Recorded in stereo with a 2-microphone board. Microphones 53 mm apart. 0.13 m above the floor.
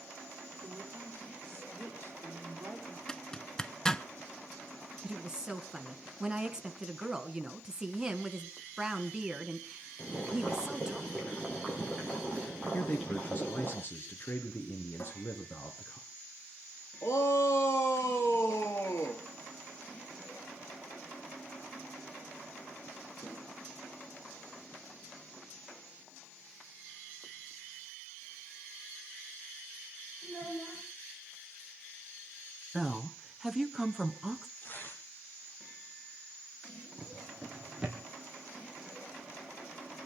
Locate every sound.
0.6 s a woman speaking: 45° right (ahead or behind), 5.5 m
3.1 s a zipper: 15° left (ahead or behind), 0.6 m
5.0 s a woman speaking: 15° right (ahead or behind), 1.6 m
10.0 s boiling: 5° left (ahead or behind), 8 m
12.7 s a man speaking: 35° left (ahead or behind), 2.5 m
15.0 s a cupboard door: 40° left (ahead or behind), 1.5 m
17.0 s a shout: 60° left (ahead or behind), 3.5 m
23.2 s a snare drum: 50° left (ahead or behind), 9.5 m
30.2 s a child speaking: 5° left (ahead or behind), 8.5 m
32.7 s a woman speaking: 5° right (ahead or behind), 1.4 m
34.6 s tearing paper: 35° left (ahead or behind), 2 m
37.0 s a drawer: 20° right (ahead or behind), 2 m